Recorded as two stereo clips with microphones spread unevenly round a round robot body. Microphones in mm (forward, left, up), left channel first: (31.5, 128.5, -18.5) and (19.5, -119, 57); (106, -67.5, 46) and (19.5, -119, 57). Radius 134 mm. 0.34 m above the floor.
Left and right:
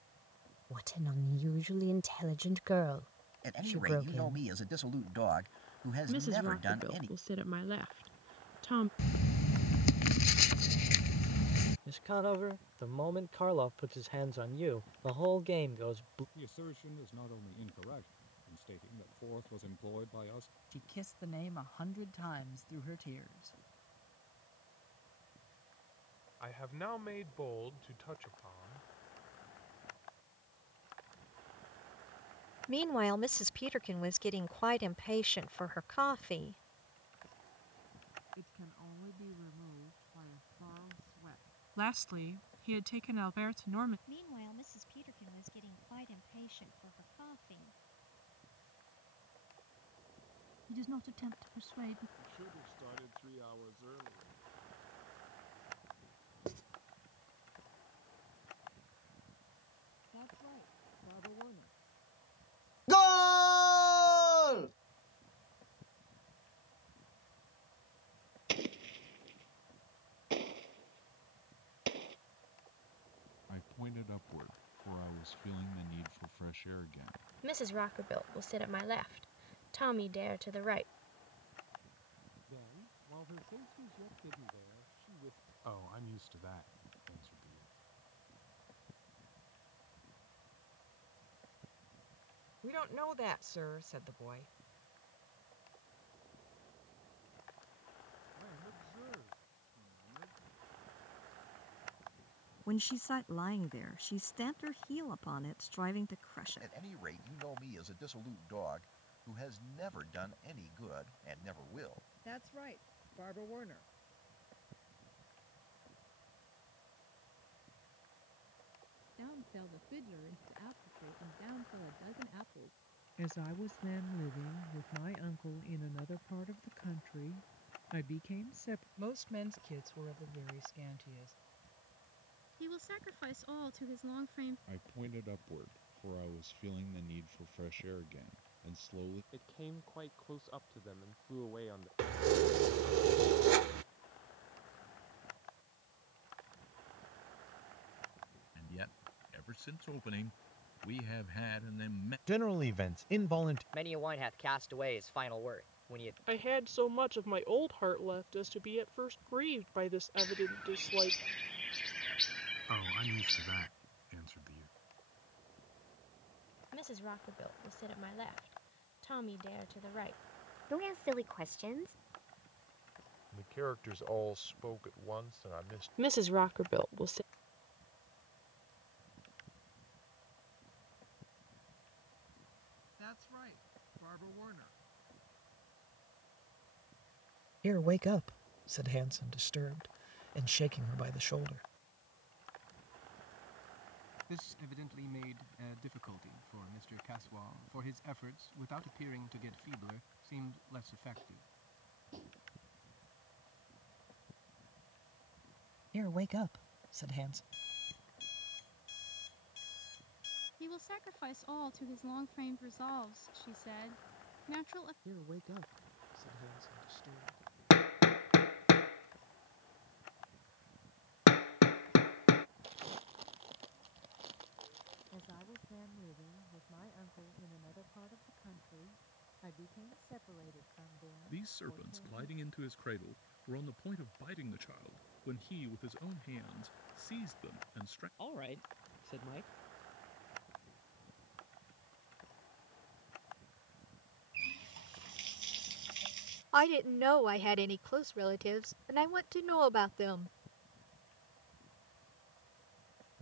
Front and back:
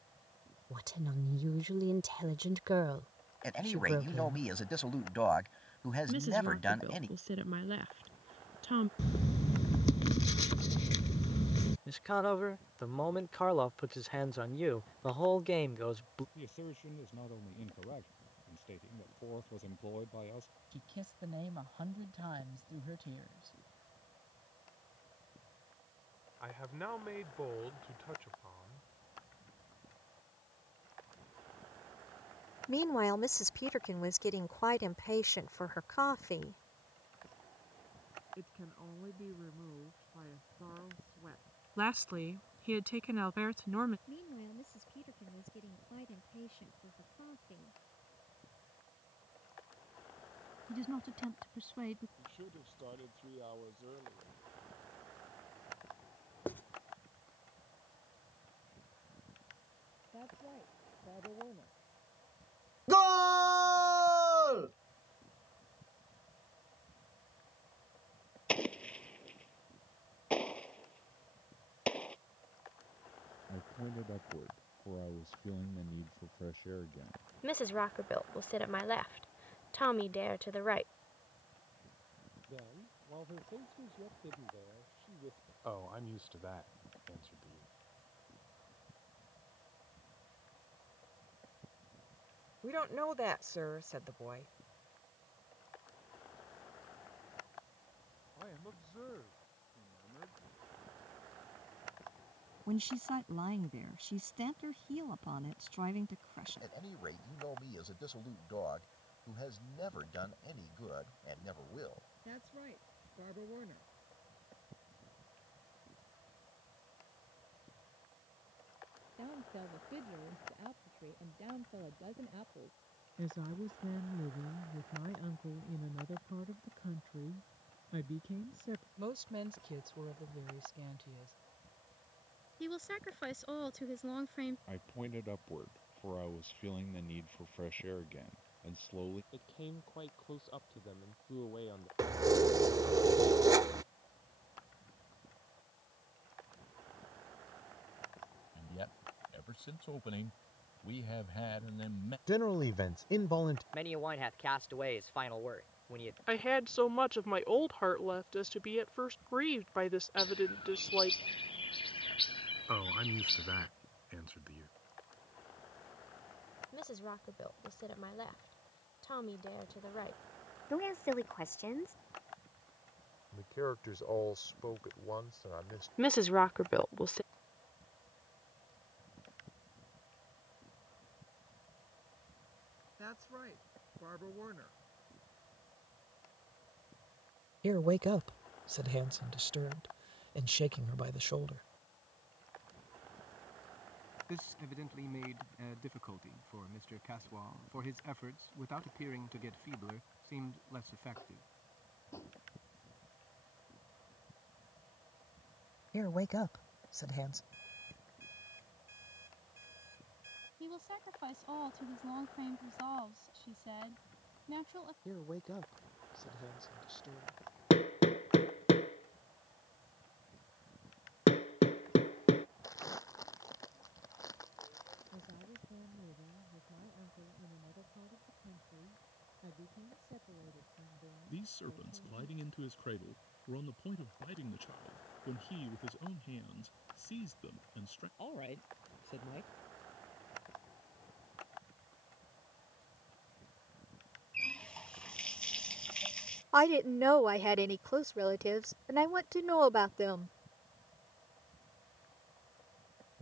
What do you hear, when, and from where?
0.7 s a woman speaking: 175° left
3.4 s a man speaking: 50° right
6.1 s a woman speaking: 160° right
9.0 s writing: 95° left
11.9 s a man speaking: 25° right
16.4 s a man speaking: 45° left
20.7 s a man speaking: 155° left
26.4 s a man speaking: 135° left
32.7 s a woman speaking: 30° left
38.4 s a woman speaking: 80° right
41.8 s a woman speaking: 75° right
44.1 s a woman speaking: 80° left
50.7 s a woman speaking: 70° right
52.2 s a man speaking: 135° right
56.5 s writing: 25° right
60.1 s a woman speaking: 130° left
62.9 s a shout: 145° left
68.5 s an explosion: 50° right
73.5 s a man speaking: 100° left
77.4 s a woman speaking: 35° right
82.5 s a man speaking: 125° right
85.6 s a man speaking: 70° right
92.6 s a woman speaking: 85° right
98.4 s a man speaking: 50° right
102.7 s a woman speaking: 165° left
106.6 s a man speaking: 5° left
112.2 s a woman speaking: 170° left
119.2 s a woman speaking: 135° right
123.2 s a woman speaking: 145° left
129.0 s a woman speaking: 160° right
132.6 s a woman speaking: 60° right
134.7 s a man speaking: 45° right
139.3 s a man speaking: straight ahead
142.0 s keys jangling: 105° right
148.6 s a man speaking: 55° left
152.3 s a man speaking: 15° left
153.7 s a man speaking: 60° left
156.3 s a woman speaking: 20° right
160.2 s a bird: straight ahead
162.7 s a man speaking: 75° right
166.7 s a woman speaking: 50° left
170.7 s a woman speaking: 20° left
173.3 s a man speaking: 10° left
176.0 s a woman speaking: 20° right
177.3 s tapping: 140° left
183.0 s a woman speaking: 90° right
187.6 s a man speaking: 160° right
194.3 s a man speaking: 80° right
201.2 s tapping: 35° right
205.9 s a man speaking: 20° right
207.5 s an alarm clock: 135° left
210.6 s a woman speaking: 155° left
215.1 s a man speaking: 55° right
217.7 s hammering: 75° left
222.6 s crumpling: 25° right
225.1 s a woman speaking: 170° left
231.3 s a man speaking: 45° left
238.2 s a woman speaking: 25° left
244.3 s a running tap: 50° right
246.5 s a woman speaking: 95° right